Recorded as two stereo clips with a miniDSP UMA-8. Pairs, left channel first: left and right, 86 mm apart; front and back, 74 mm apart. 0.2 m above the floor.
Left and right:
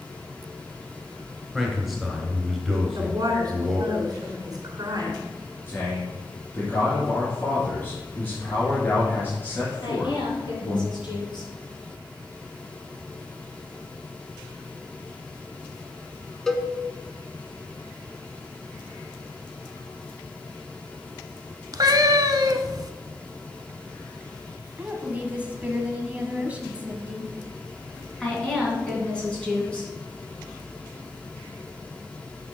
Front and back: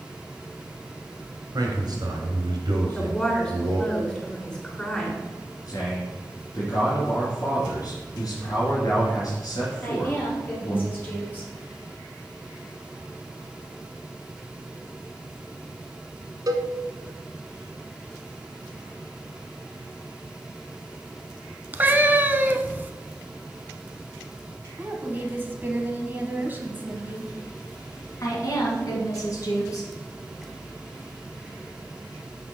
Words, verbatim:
Frankenstein, he was dozing. The waters flowed from his crying, saying, "The God of our fathers, whose power thou hast set forth." I am, good Missus Jews. I don't believe this is bigger than any other ocean, Snippy. I am, good Missus Jews.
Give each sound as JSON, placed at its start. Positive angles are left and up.
{"t": 1.5, "sound": "a man speaking", "azimuth_deg": 180, "distance_m": 2.5}
{"t": 3.0, "sound": "a woman speaking", "azimuth_deg": -80, "distance_m": 2.5}
{"t": 5.7, "sound": "a man speaking", "azimuth_deg": 30, "distance_m": 3.0}
{"t": 9.8, "sound": "a woman speaking", "azimuth_deg": 65, "distance_m": 4.0}
{"t": 16.5, "sound": "a cowbell", "azimuth_deg": 175, "distance_m": 0.8}
{"t": 21.7, "sound": "a cat meowing", "azimuth_deg": -120, "distance_m": 0.6}
{"t": 24.8, "sound": "a woman speaking", "azimuth_deg": -145, "distance_m": 1.2}
{"t": 28.2, "sound": "a woman speaking", "azimuth_deg": 15, "distance_m": 2.0}